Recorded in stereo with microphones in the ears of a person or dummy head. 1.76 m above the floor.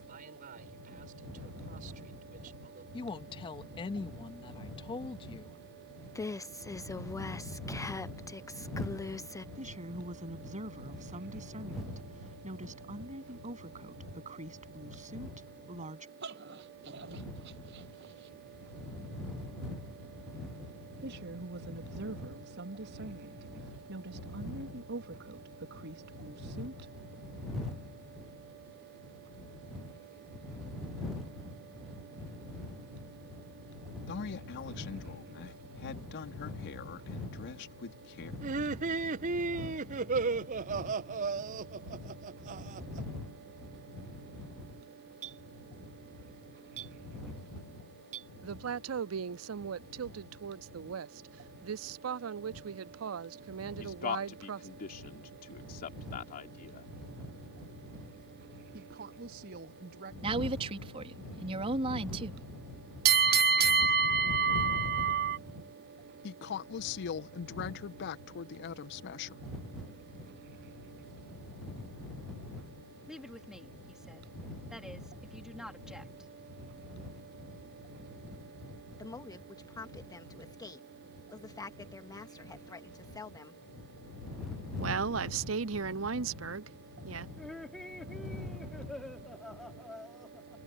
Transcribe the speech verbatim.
By and by, you passed into a cross street which... You won't tell anyone that I told you. This is a West-kept exclusive. Fisher, who was an observer of some discernment, noticed under the overcoat of a creased blue suit, a large... Fisher, who was an observer of some discernment, noticed under the overcoat of a creased blue suit... Daria Alexandrovna had done her hair and dressed with care. The plateau being somewhat tilted towards the west, this spot on which we had paused commanded He's a wide prospect. He's got to be conditioned to accept that idea. He caught Lucille and directed... Now we've a treat for you, in your own line, too. He caught Lucille and dragged her back toward the Atom Smasher. Leave it with me, he said. That is, if you do not object. The motive which prompted them to escape was the fact that their master had threatened to sell them. Well, I've stayed here in Weinsberg, yet.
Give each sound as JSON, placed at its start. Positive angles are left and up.
{"t": 0.1, "sound": "a man speaking", "side_deg": -40}
{"t": 2.9, "sound": "a woman speaking", "side_deg": 30}
{"t": 6.2, "sound": "a woman speaking", "side_deg": 15}
{"t": 9.6, "sound": "a woman speaking", "side_deg": -45}
{"t": 16.2, "sound": "a dog barking", "side_deg": -60}
{"t": 21.0, "sound": "a woman speaking", "side_deg": -60}
{"t": 34.1, "sound": "a man speaking", "side_deg": 65}
{"t": 38.4, "sound": "laughter", "side_deg": -40}
{"t": 45.2, "sound": "a clink", "side_deg": -35}
{"t": 48.4, "sound": "a woman speaking", "side_deg": -75}
{"t": 53.8, "sound": "a man speaking", "side_deg": 50}
{"t": 58.7, "sound": "a woman speaking", "side_deg": -50}
{"t": 60.2, "sound": "a woman speaking", "side_deg": -25}
{"t": 63.0, "sound": "a bell", "side_deg": -50}
{"t": 66.2, "sound": "a woman speaking", "side_deg": 65}
{"t": 73.1, "sound": "a woman speaking", "side_deg": -5}
{"t": 79.0, "sound": "a woman speaking", "side_deg": 20}
{"t": 84.8, "sound": "a woman speaking", "side_deg": -70}
{"t": 87.4, "sound": "laughter", "side_deg": 0}